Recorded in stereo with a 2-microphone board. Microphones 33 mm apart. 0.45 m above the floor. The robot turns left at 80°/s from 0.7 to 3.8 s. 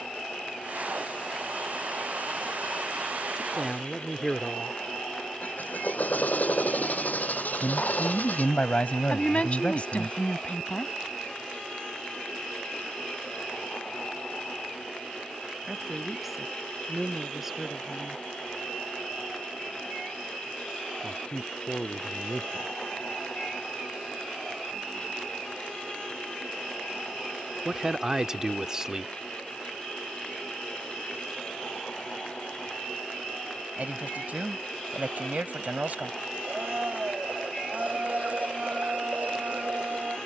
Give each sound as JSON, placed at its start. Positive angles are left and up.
{"t": 3.4, "sound": "a man speaking", "side_deg": -10}
{"t": 5.4, "sound": "a drill", "side_deg": 60}
{"t": 7.6, "sound": "a man speaking", "side_deg": 50}
{"t": 9.1, "sound": "a woman speaking", "side_deg": 45}
{"t": 15.7, "sound": "a woman speaking", "side_deg": -10}
{"t": 21.0, "sound": "a man speaking", "side_deg": 25}
{"t": 27.6, "sound": "a man speaking", "side_deg": -20}
{"t": 33.8, "sound": "a man speaking", "side_deg": -60}
{"t": 36.4, "sound": "a blender", "side_deg": -65}